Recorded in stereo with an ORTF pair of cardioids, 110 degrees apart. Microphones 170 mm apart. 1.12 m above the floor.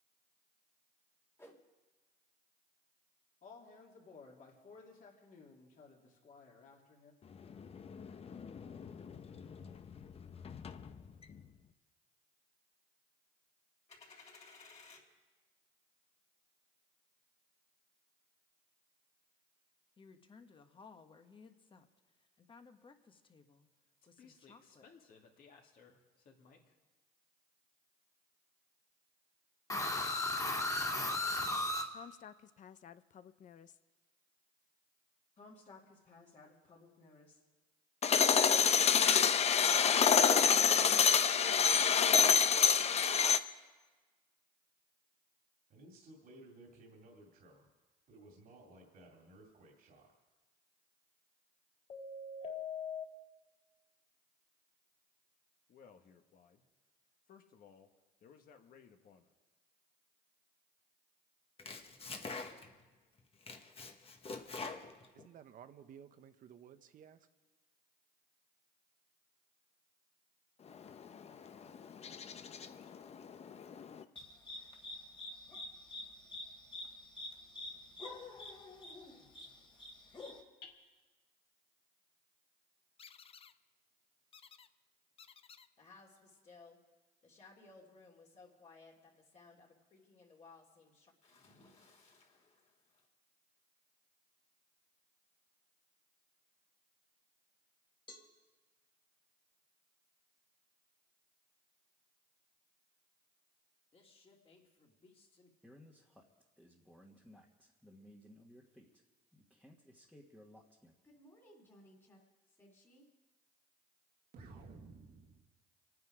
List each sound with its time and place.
1.4 s a whoosh: 15° left, 1.7 m
3.4 s a man speaking: 50° left, 3 m
7.2 s a sliding door: 35° left, 0.7 m
13.9 s a dropped coin: 40° left, 3.5 m
20.0 s a woman speaking: 30° left, 1.3 m
24.0 s a woman speaking: 60° left, 2.5 m
29.7 s a scream: 20° left, 2.5 m
31.9 s a woman speaking: 50° left, 0.6 m
35.4 s a woman speaking: 45° left, 2.5 m
38.0 s hammering: 40° left, 0.6 m
45.7 s a man speaking: 55° right, 2.5 m
51.9 s a siren: 50° left, 4 m
55.7 s a man speaking: 60° left, 1.3 m
61.6 s chopping: 35° left, 1.3 m
65.2 s a man speaking: 55° right, 0.9 m
70.6 s a bird: 40° left, 0.7 m
74.2 s a dog barking: 30° left, 2 m
80.6 s hammering: 60° left, 2 m
83.0 s a squeak: 35° left, 0.6 m
85.8 s a woman speaking: 45° left, 3 m
91.2 s a splash: 40° left, 3 m
98.1 s a cowbell: 30° left, 1.9 m
103.9 s a man speaking: 35° left, 2.5 m
105.6 s a man speaking: 5° left, 1.6 m
111.0 s a woman speaking: 15° left, 2.5 m
114.3 s an explosion: 65° right, 2.0 m